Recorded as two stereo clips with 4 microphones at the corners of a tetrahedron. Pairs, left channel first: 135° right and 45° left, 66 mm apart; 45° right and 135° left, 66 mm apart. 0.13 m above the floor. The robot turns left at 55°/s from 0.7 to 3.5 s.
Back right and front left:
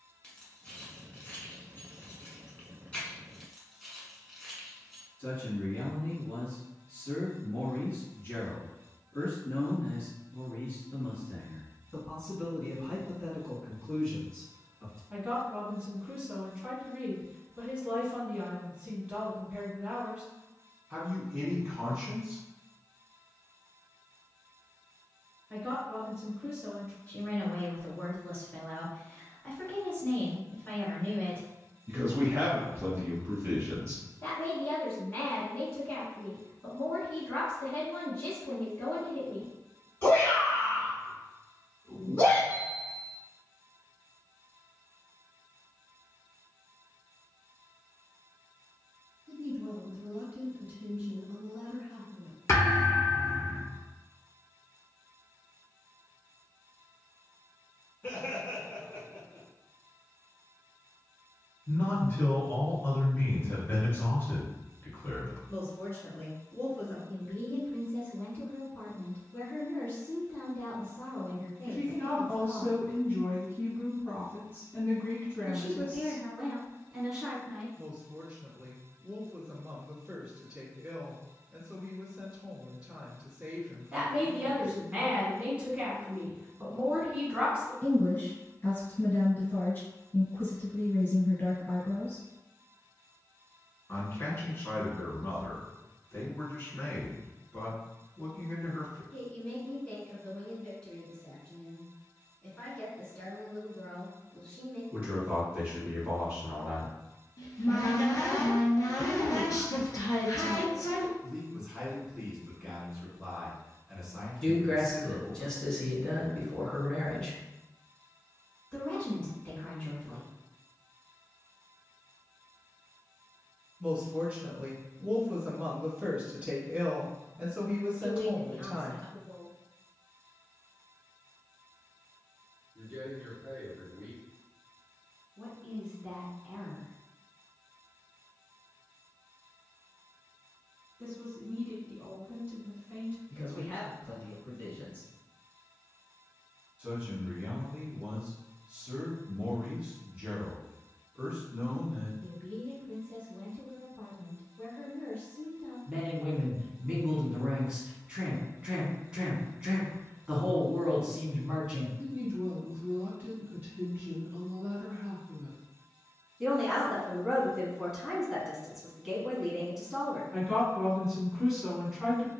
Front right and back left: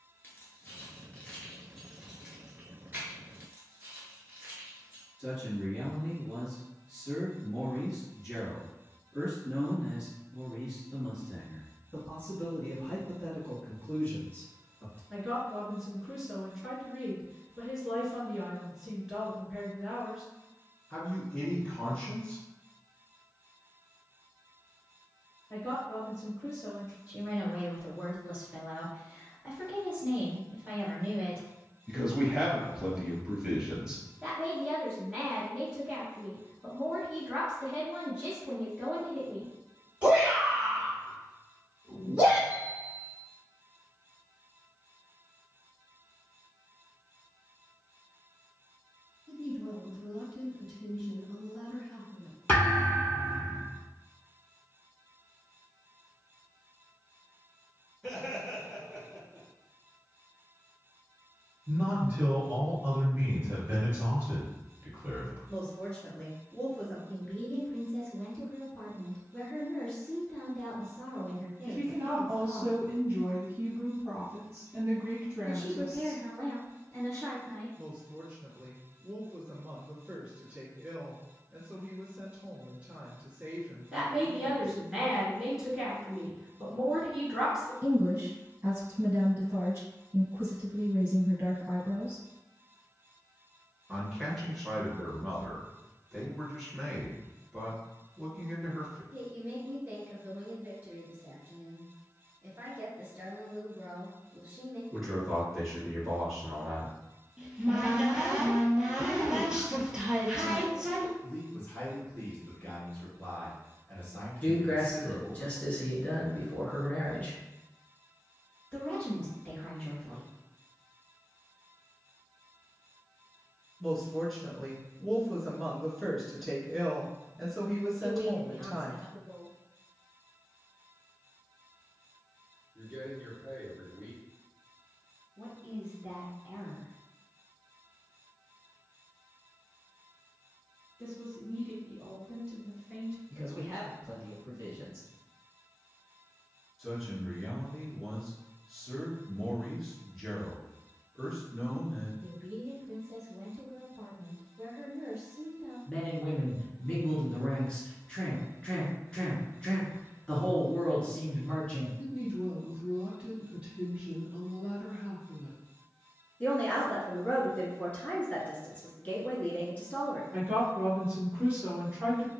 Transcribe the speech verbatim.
Such in reality was Sir Maurice Gerald, first known as Maurice the Mustanger. The possibility of hypothetical conclusions of I got Robinson Crusoe and tried to read, but his life on the island seemed dull compared with ours. Have you any conscience? I got Robinson Crusoe and... She ran away with a worthless fellow. I forget his name, if I ever knew it. Because we have plenty of provisions. That made the others mad, and they took after me. But Mord, he drops the head one just when he's going to hit me. Hoo-yah! What? Sydney dwelled with reluctant attention on the latter half of it. Not until all other means have been exhausted, declared the... Most fortunately, Wolf was a... The obedient princess went to her apartment, where her nurse soon found out the sorrow in her face. She cannot also enjoy the Hebrew prophets and the Greek dramatists. But she prepared her lamp and a sharp knife. Most fortunately, Wolf was among the first to take ill, and so he was sent home in time to save him. That made the others mad, and they took after me. But Mord, he drops the... English? Asked Madame Defarge, inquisitively raising her dark eyebrows. On catching sight of their mother, they were dismayed, but looking into her face... Yet you make me think of the Winged Victory this afternoon. If I get this darling little girl, will she make... Woodrow thought they should be abolished and all that. Leet was highly pleased with Gawain's reply, and assigned him Duke grasped it, just as he had done before her marriage. The regiment, they cried joyfully. Most fortunately, Wolf was among the first to take ill, and so he was sent home in time. You're getting your pay every week? What is that error? This was immediately opened and the faint... Because we have plenty of provisions. Such in reality was Sir Maurice Gerald, first known as... The obedient princess went to her apartment, where her nurse soon found... Men and women mingled in the ranks. Tramp, tramp, tramp, tramp. The whole world seemed marching. Sydney dwelled with reluctant attention on the latter half of it. The only outlet from the road within four times that distance was the gateway leading into Stalwart. I got Robinson Crusoe and tried to...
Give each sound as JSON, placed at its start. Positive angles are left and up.
{"t": 0.2, "sound": "keys jangling", "azimuth_deg": -70, "distance_m": 1.0}
{"t": 5.2, "sound": "a man speaking", "azimuth_deg": -150, "distance_m": 1.8}
{"t": 11.9, "sound": "a man speaking", "azimuth_deg": -70, "distance_m": 1.7}
{"t": 15.1, "sound": "a woman speaking", "azimuth_deg": 70, "distance_m": 1.1}
{"t": 20.9, "sound": "a man speaking", "azimuth_deg": -5, "distance_m": 1.1}
{"t": 25.5, "sound": "a woman speaking", "azimuth_deg": -20, "distance_m": 1.5}
{"t": 27.1, "sound": "a woman speaking", "azimuth_deg": 180, "distance_m": 1.7}
{"t": 31.9, "sound": "a man speaking", "azimuth_deg": 60, "distance_m": 1.4}
{"t": 34.2, "sound": "a woman speaking", "azimuth_deg": -160, "distance_m": 1.3}
{"t": 40.0, "sound": "a shout", "azimuth_deg": -175, "distance_m": 2.0}
{"t": 42.5, "sound": "a chime", "azimuth_deg": 95, "distance_m": 0.5}
{"t": 49.3, "sound": "a woman speaking", "azimuth_deg": 55, "distance_m": 1.6}
{"t": 52.5, "sound": "a thud", "azimuth_deg": -100, "distance_m": 1.1}
{"t": 58.0, "sound": "laughter", "azimuth_deg": -120, "distance_m": 1.3}
{"t": 61.7, "sound": "a man speaking", "azimuth_deg": -175, "distance_m": 1.6}
{"t": 65.5, "sound": "a woman speaking", "azimuth_deg": -115, "distance_m": 1.3}
{"t": 67.1, "sound": "a woman speaking", "azimuth_deg": -110, "distance_m": 1.4}
{"t": 71.7, "sound": "a woman speaking", "azimuth_deg": 180, "distance_m": 2.0}
{"t": 75.5, "sound": "a woman speaking", "azimuth_deg": -35, "distance_m": 1.5}
{"t": 77.8, "sound": "a woman speaking", "azimuth_deg": 110, "distance_m": 1.3}
{"t": 83.9, "sound": "a woman speaking", "azimuth_deg": 70, "distance_m": 1.3}
{"t": 87.8, "sound": "a woman speaking", "azimuth_deg": 175, "distance_m": 1.9}
{"t": 93.9, "sound": "a man speaking", "azimuth_deg": -140, "distance_m": 1.5}
{"t": 99.1, "sound": "a woman speaking", "azimuth_deg": 160, "distance_m": 1.3}
{"t": 104.9, "sound": "a man speaking", "azimuth_deg": 55, "distance_m": 1.6}
{"t": 107.4, "sound": "a cupboard door", "azimuth_deg": -145, "distance_m": 0.7}
{"t": 111.2, "sound": "a man speaking", "azimuth_deg": -30, "distance_m": 1.7}
{"t": 114.4, "sound": "a man speaking", "azimuth_deg": -70, "distance_m": 1.1}
{"t": 118.7, "sound": "a woman speaking", "azimuth_deg": -90, "distance_m": 1.7}
{"t": 123.8, "sound": "a woman speaking", "azimuth_deg": 40, "distance_m": 1.0}
{"t": 128.0, "sound": "a woman speaking", "azimuth_deg": 175, "distance_m": 1.8}
{"t": 132.8, "sound": "a man speaking", "azimuth_deg": 105, "distance_m": 1.5}
{"t": 135.4, "sound": "a woman speaking", "azimuth_deg": 115, "distance_m": 1.6}
{"t": 141.0, "sound": "a woman speaking", "azimuth_deg": 70, "distance_m": 1.8}
{"t": 143.3, "sound": "a man speaking", "azimuth_deg": 165, "distance_m": 1.9}
{"t": 146.8, "sound": "a man speaking", "azimuth_deg": 55, "distance_m": 1.1}
{"t": 152.2, "sound": "a woman speaking", "azimuth_deg": 175, "distance_m": 1.7}
{"t": 155.9, "sound": "a man speaking", "azimuth_deg": 0, "distance_m": 1.2}
{"t": 162.0, "sound": "a woman speaking", "azimuth_deg": 75, "distance_m": 1.8}
{"t": 166.4, "sound": "a woman speaking", "azimuth_deg": -35, "distance_m": 1.1}
{"t": 170.3, "sound": "a woman speaking", "azimuth_deg": 125, "distance_m": 1.7}